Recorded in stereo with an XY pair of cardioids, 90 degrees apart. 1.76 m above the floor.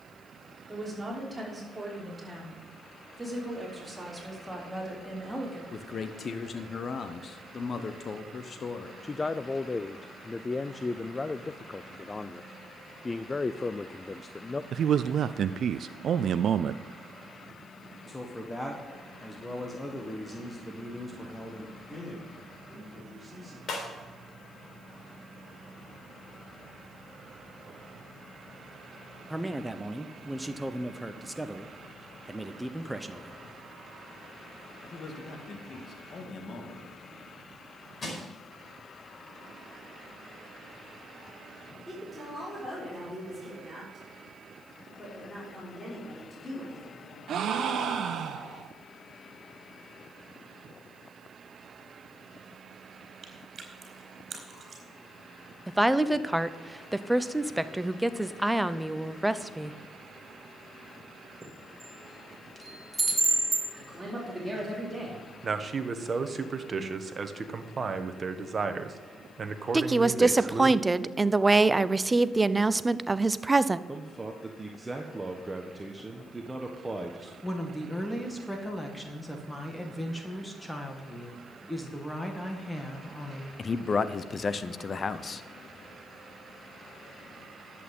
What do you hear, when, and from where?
0.7 s a woman speaking: 20° right, 5.5 m; by 5.6 s straight ahead, 3.5 m
5.7 s a man speaking: 55° left, 0.9 m
9.0 s a man speaking: 30° left, 0.5 m
14.7 s a man speaking: 60° right, 0.5 m
18.1 s a man speaking: 15° left, 1.5 m
21.8 s a man speaking: 10° left, 5 m
23.7 s breaking glass: 65° left, 3.5 m
29.3 s a man speaking: 5° right, 0.8 m
34.8 s a man speaking: 55° left, 3 m
38.0 s crushing: 35° left, 5 m
41.9 s a woman speaking: 15° left, 5.5 m
47.3 s a gasp: 70° right, 1.3 m
53.2 s chewing: 50° right, 4 m
55.7 s a woman speaking: 5° right, 0.8 m
61.4 s a chime: 10° right, 2.5 m
63.7 s a man speaking: straight ahead, 3 m
65.4 s a man speaking: 40° right, 1.4 m
69.7 s a woman speaking: 20° right, 0.6 m
73.9 s a man speaking: 15° right, 1.3 m
77.4 s a woman speaking: 15° left, 1.9 m
83.6 s a man speaking: 45° left, 0.8 m